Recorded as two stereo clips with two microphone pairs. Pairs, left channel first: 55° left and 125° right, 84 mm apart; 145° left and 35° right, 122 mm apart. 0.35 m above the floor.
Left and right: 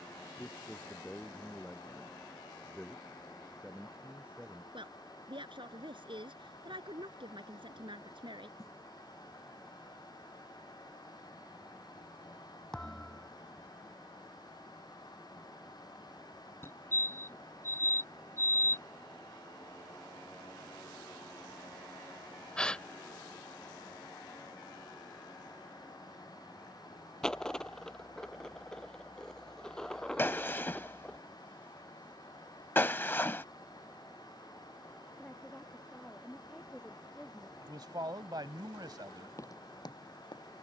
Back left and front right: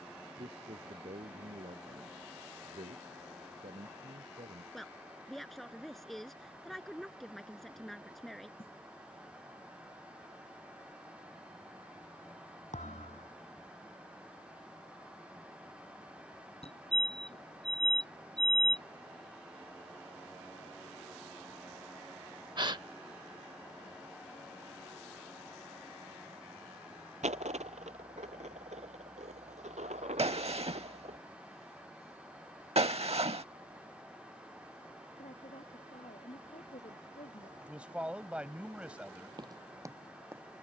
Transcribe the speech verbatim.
This was the Belgian legend. Date, seventeen seventy. Well, the upshot of this is that I could not give my consent to Margaret's marriage. It was followed by numerous other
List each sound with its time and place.
0.4 s a man speaking: 20° right; by 4.6 s 50° right
4.7 s a woman speaking: 130° right
8.6 s a snare drum: 100° left
12.7 s a thud: 140° left
16.6 s a fire alarm: 115° left
22.6 s a gasp: 20° right
27.2 s a dropped coin: 25° right
30.2 s a gunshot: 10° right
35.2 s a woman speaking: 140° left
37.6 s a man speaking: 115° right
39.4 s footsteps: 10° left; by 40.5 s 30° left